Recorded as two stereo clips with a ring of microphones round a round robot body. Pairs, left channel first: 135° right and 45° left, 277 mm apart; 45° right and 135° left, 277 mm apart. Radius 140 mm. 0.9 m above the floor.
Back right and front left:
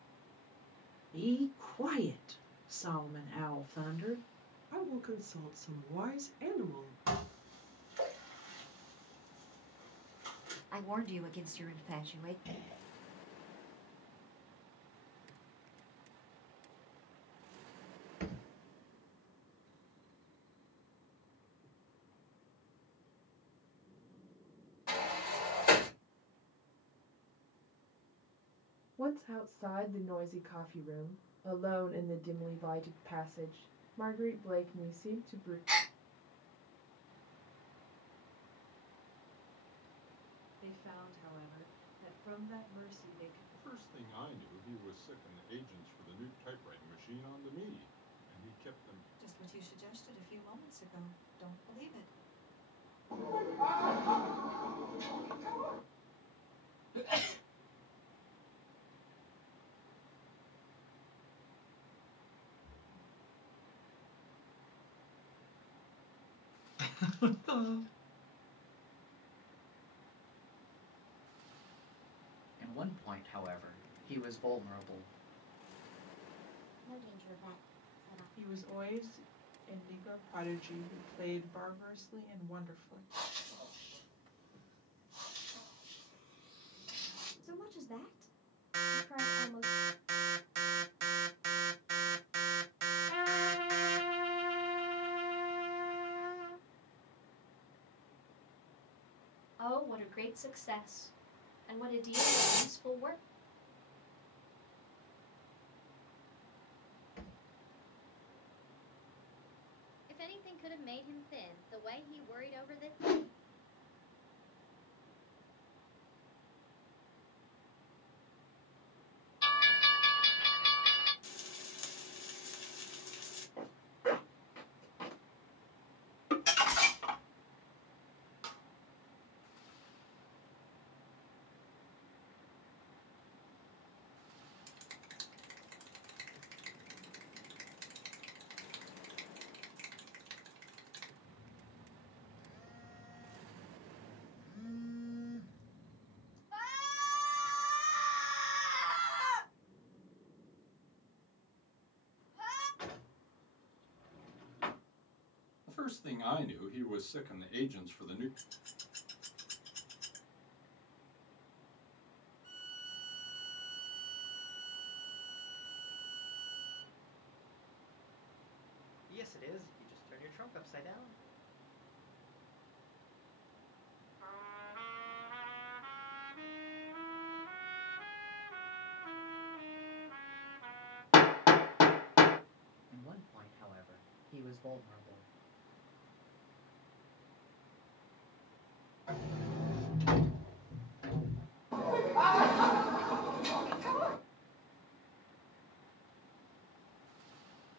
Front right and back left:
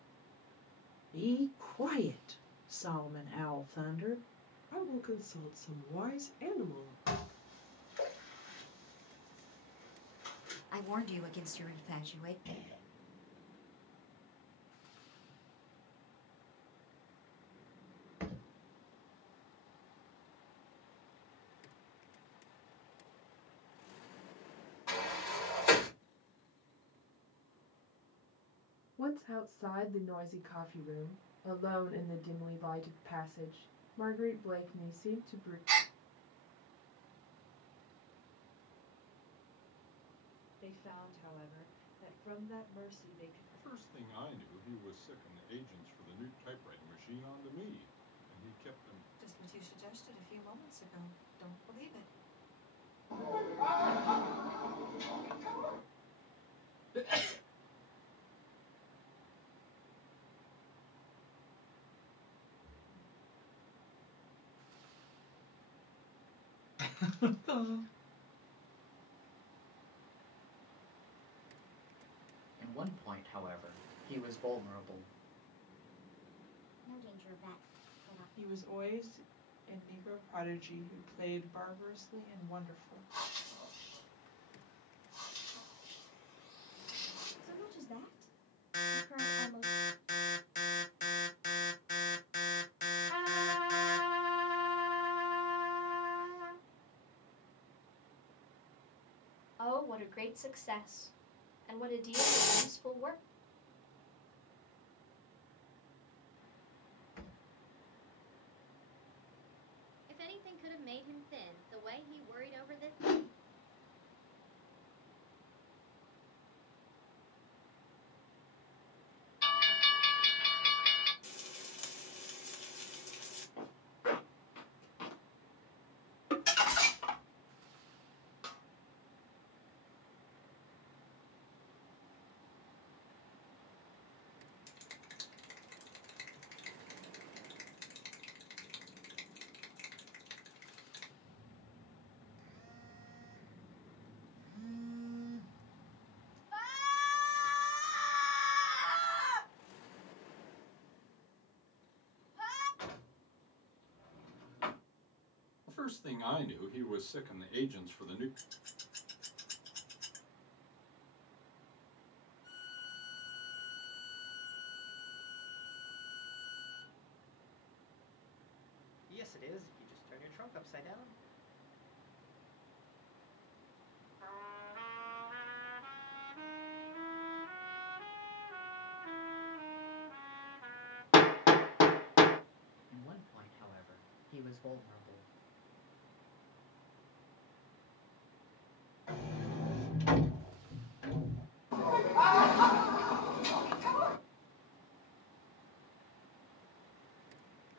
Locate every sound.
1.1 s a woman speaking: 45° right, 1.0 m
4.7 s a woman speaking: 10° left, 0.7 m
7.1 s dishes clattering: straight ahead, 1.0 m
10.7 s a woman speaking: 40° right, 0.5 m
12.4 s a gunshot: 90° right, 1.8 m
18.2 s a thud: 60° left, 0.7 m
24.9 s a sliding door: 75° right, 1.5 m
29.0 s a woman speaking: 35° right, 0.8 m
35.7 s a gasp: 130° left, 0.6 m
40.6 s a woman speaking: 15° left, 1.1 m
43.5 s a man speaking: 60° right, 1.3 m
49.2 s a woman speaking: 65° right, 1.7 m
53.1 s laughter: 35° right, 1.0 m
56.9 s a sneeze: 50° right, 2 m
62.6 s a splash: 110° right, 0.6 m
66.8 s a giggle: 100° right, 0.6 m
72.6 s a man speaking: 155° right, 0.7 m
76.8 s a woman speaking: 65° right, 1.3 m
78.4 s a woman speaking: 40° right, 1.3 m
83.1 s breathing: 30° right, 1.2 m
87.4 s a woman speaking: 45° right, 0.6 m
88.7 s an alarm: 15° left, 1.1 m
93.1 s a trumpet: 90° right, 1.6 m
99.6 s a woman speaking: 95° right, 1.1 m
102.1 s a hiss: 75° right, 1.2 m
107.2 s a thud: 75° right, 1.5 m
110.1 s a woman speaking: 175° left, 0.5 m
113.0 s a whoosh: 80° right, 0.5 m
119.4 s a bell: 75° right, 0.7 m
121.2 s frying: 105° right, 0.9 m
123.6 s a zipper: 55° right, 1.2 m
126.3 s crumpling: 85° right, 1.5 m
128.4 s a snare drum: 50° left, 0.6 m
134.7 s a finger snap: 5° left, 1.0 m
141.2 s a phone buzzing: 150° left, 0.6 m
146.5 s a shout: 45° right, 2 m
152.8 s a drawer: 45° right, 1.2 m
155.7 s a man speaking: 80° right, 1.6 m
158.4 s scissors: 70° right, 1.2 m
162.4 s a violin: straight ahead, 0.8 m
169.1 s a man speaking: 90° right, 0.7 m
174.2 s a trumpet: 60° left, 1.0 m
181.1 s hammering: 95° right, 0.8 m
182.9 s a man speaking: 30° right, 0.6 m
189.1 s a sliding door: 60° right, 2.0 m
191.7 s laughter: 45° right, 0.6 m